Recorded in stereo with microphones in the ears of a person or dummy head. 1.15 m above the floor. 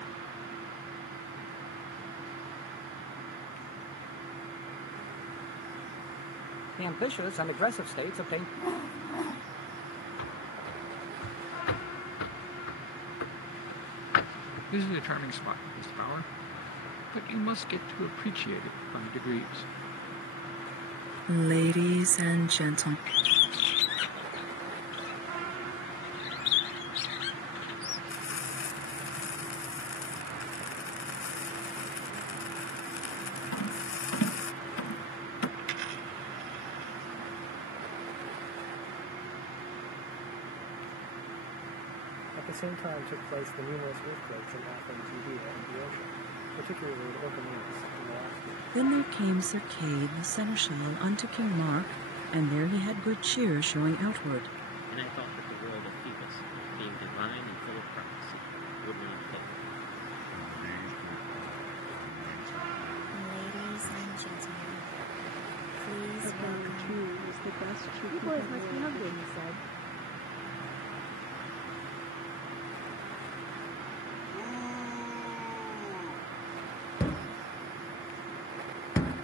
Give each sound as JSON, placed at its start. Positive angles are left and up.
{"t": 6.8, "sound": "a man speaking", "side_deg": 20}
{"t": 8.6, "sound": "a whoosh", "side_deg": 15}
{"t": 10.2, "sound": "running footsteps", "side_deg": 80}
{"t": 14.7, "sound": "a man speaking", "side_deg": 65}
{"t": 21.3, "sound": "a woman speaking", "side_deg": -55}
{"t": 23.1, "sound": "a bird", "side_deg": 80}
{"t": 28.1, "sound": "frying", "side_deg": 70}
{"t": 33.5, "sound": "a rattle", "side_deg": 70}
{"t": 35.6, "sound": "a dropped coin", "side_deg": -65}
{"t": 42.4, "sound": "a man speaking", "side_deg": -30}
{"t": 48.7, "sound": "a woman speaking", "side_deg": -55}
{"t": 54.9, "sound": "a man speaking", "side_deg": 50}
{"t": 60.3, "sound": "a man speaking", "side_deg": -55}
{"t": 63.1, "sound": "a woman speaking", "side_deg": -5}
{"t": 66.2, "sound": "a woman speaking", "side_deg": -55}
{"t": 68.1, "sound": "a woman speaking", "side_deg": -20}
{"t": 74.3, "sound": "a shout", "side_deg": -5}
{"t": 77.0, "sound": "a thud", "side_deg": 15}